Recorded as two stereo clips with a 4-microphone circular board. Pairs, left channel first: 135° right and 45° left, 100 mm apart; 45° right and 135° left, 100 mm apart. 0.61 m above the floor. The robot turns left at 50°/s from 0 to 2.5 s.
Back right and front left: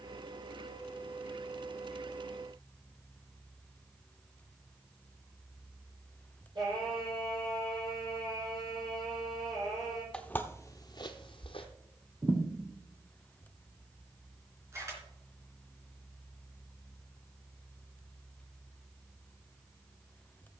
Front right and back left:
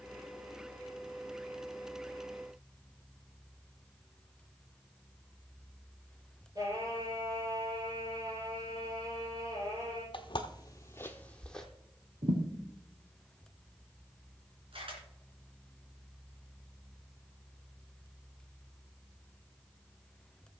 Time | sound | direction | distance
6.5 | singing | 85° left | 6.5 m
10.1 | footsteps | 55° right | 1.0 m
12.2 | a thud | 115° left | 2.5 m
14.7 | a camera shutter | 105° left | 3 m